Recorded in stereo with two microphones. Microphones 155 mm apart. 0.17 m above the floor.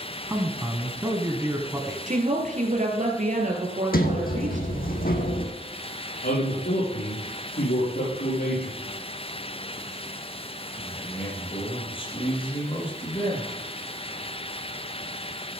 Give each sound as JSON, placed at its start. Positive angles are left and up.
{"t": 0.3, "sound": "a man speaking", "side_deg": -20, "distance_m": 1.7}
{"t": 2.1, "sound": "a woman speaking", "side_deg": -55, "distance_m": 3.5}
{"t": 3.9, "sound": "a sliding door", "side_deg": 75, "distance_m": 2.5}
{"t": 6.2, "sound": "a man speaking", "side_deg": 75, "distance_m": 6.5}
{"t": 10.8, "sound": "a man speaking", "side_deg": 35, "distance_m": 5.5}